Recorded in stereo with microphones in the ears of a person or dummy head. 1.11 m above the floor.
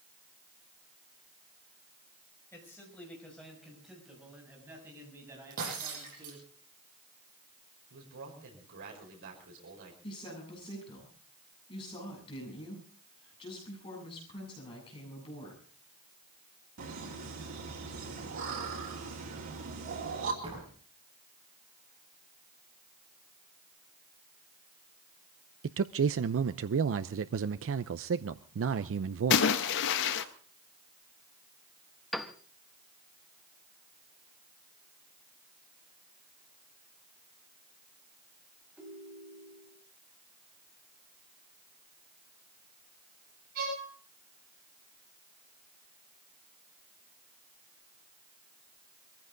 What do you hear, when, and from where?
2.5 s a man speaking: 10° left (ahead or behind), 6 m; by 6.4 s 25° right (ahead or behind), 9 m
5.5 s breaking glass: 50° right (ahead or behind), 7.5 m
7.9 s a man speaking: 70° right (ahead or behind), 5 m
10.0 s a woman speaking: 25° left (ahead or behind), 7.5 m
16.8 s laughter: 65° right (ahead or behind), 3 m
20.4 s a door slam: 30° right (ahead or behind), 7.5 m
25.6 s a man speaking: 60° right (ahead or behind), 0.6 m
29.3 s a splash: 60° left (ahead or behind), 1.2 m
32.1 s a piano: centre (ahead or behind), 0.9 m
38.8 s a ringtone: 10° right (ahead or behind), 3.5 m
43.5 s a violin: 55° right (ahead or behind), 9 m